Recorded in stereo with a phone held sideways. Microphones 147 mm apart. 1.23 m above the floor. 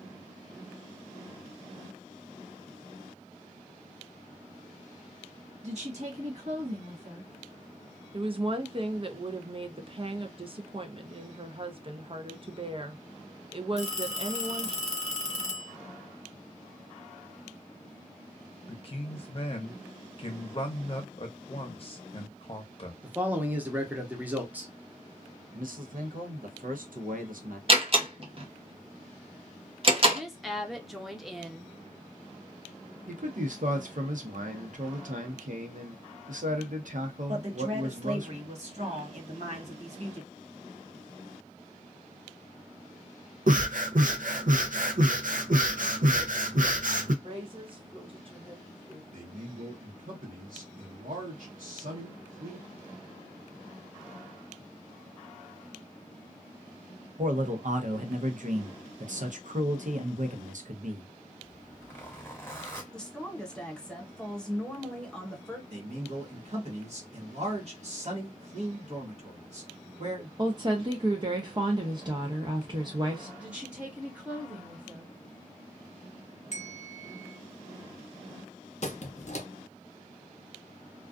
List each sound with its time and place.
5.6 s a woman speaking: 55° right (ahead or behind), 1.5 m
8.1 s a woman speaking: 40° right (ahead or behind), 0.6 m
13.8 s a phone ringing: 45° left (ahead or behind), 0.7 m
18.7 s a man speaking: 40° left (ahead or behind), 0.8 m
23.0 s a man speaking: 10° right (ahead or behind), 0.8 m
25.5 s a man speaking: 75° right (ahead or behind), 0.7 m
27.7 s a door slam: 40° right (ahead or behind), 0.7 m
30.1 s a woman speaking: centre (ahead or behind), 0.7 m
33.1 s a man speaking: 65° right (ahead or behind), 0.8 m
37.3 s a woman speaking: 55° right (ahead or behind), 1.5 m
43.5 s breathing: 70° right (ahead or behind), 0.5 m
47.2 s a woman speaking: 40° right (ahead or behind), 1.1 m
49.1 s a man speaking: 65° right (ahead or behind), 0.9 m
57.2 s a man speaking: 65° right (ahead or behind), 0.7 m
61.4 s a zipper: 20° left (ahead or behind), 1.2 m
62.9 s a woman speaking: 5° left (ahead or behind), 1.0 m
65.7 s a man speaking: 50° right (ahead or behind), 1.4 m
70.4 s a woman speaking: 35° right (ahead or behind), 0.6 m
73.4 s a woman speaking: 10° right (ahead or behind), 1.0 m
76.5 s a bell: 55° left (ahead or behind), 0.8 m
78.8 s a squeak: 55° left (ahead or behind), 0.6 m